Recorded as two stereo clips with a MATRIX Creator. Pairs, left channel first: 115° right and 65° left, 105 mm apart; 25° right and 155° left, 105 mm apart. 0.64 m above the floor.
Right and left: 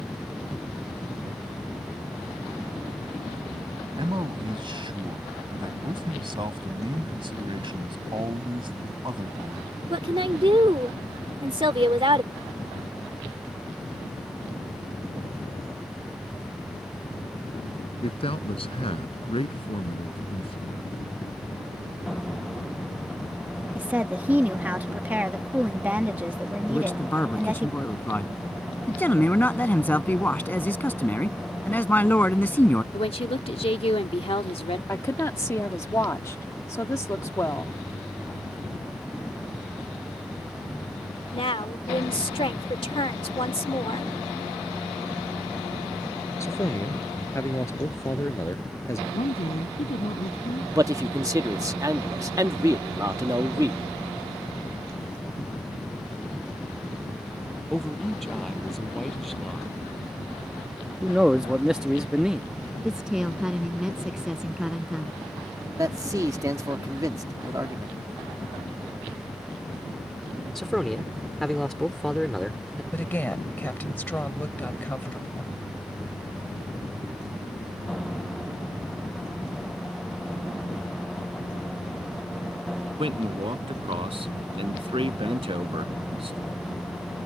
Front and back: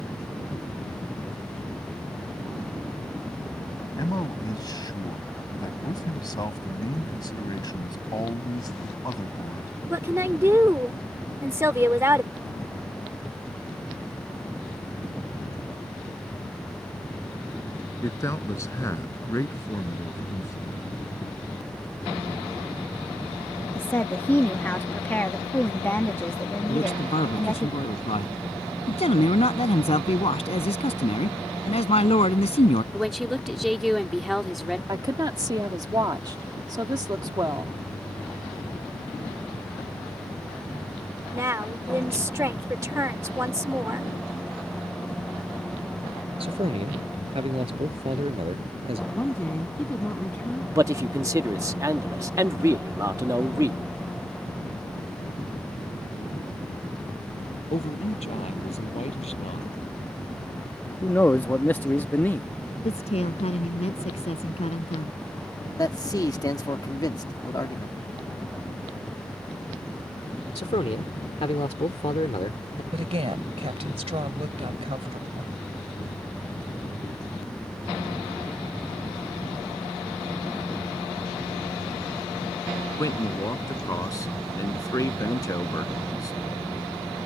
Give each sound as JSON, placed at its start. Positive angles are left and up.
{"t": 4.0, "sound": "a man speaking", "azimuth_deg": 25}
{"t": 9.9, "sound": "a woman speaking", "azimuth_deg": 95}
{"t": 18.0, "sound": "a man speaking", "azimuth_deg": -85}
{"t": 23.8, "sound": "a woman speaking", "azimuth_deg": 20}
{"t": 26.7, "sound": "a man speaking", "azimuth_deg": -40}
{"t": 32.9, "sound": "a woman speaking", "azimuth_deg": -115}
{"t": 34.9, "sound": "a woman speaking", "azimuth_deg": -165}
{"t": 41.3, "sound": "a woman speaking", "azimuth_deg": -140}
{"t": 46.4, "sound": "a man speaking", "azimuth_deg": -175}
{"t": 49.1, "sound": "a woman speaking", "azimuth_deg": -95}
{"t": 50.7, "sound": "a man speaking", "azimuth_deg": 110}
{"t": 57.7, "sound": "a man speaking", "azimuth_deg": -25}
{"t": 61.0, "sound": "a man speaking", "azimuth_deg": 0}
{"t": 62.8, "sound": "a woman speaking", "azimuth_deg": -15}
{"t": 65.8, "sound": "a man speaking", "azimuth_deg": 20}
{"t": 70.5, "sound": "a man speaking", "azimuth_deg": -25}
{"t": 72.9, "sound": "a woman speaking", "azimuth_deg": 175}
{"t": 83.0, "sound": "a man speaking", "azimuth_deg": 35}